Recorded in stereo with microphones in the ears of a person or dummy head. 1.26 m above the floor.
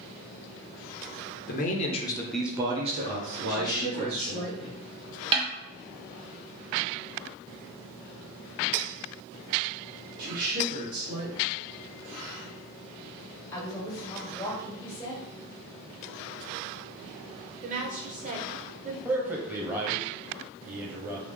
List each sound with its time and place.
1.5 s a man speaking: 50° left (ahead or behind), 1.0 m; by 4.5 s 70° right (ahead or behind), 1.9 m
3.5 s a woman speaking: 25° left (ahead or behind), 1.8 m
5.3 s a snare drum: 35° right (ahead or behind), 0.9 m
10.2 s a woman speaking: 50° right (ahead or behind), 1.7 m
13.5 s a woman speaking: 15° left (ahead or behind), 2 m
17.6 s a woman speaking: 40° right (ahead or behind), 0.7 m
19.1 s a man speaking: 10° right (ahead or behind), 0.6 m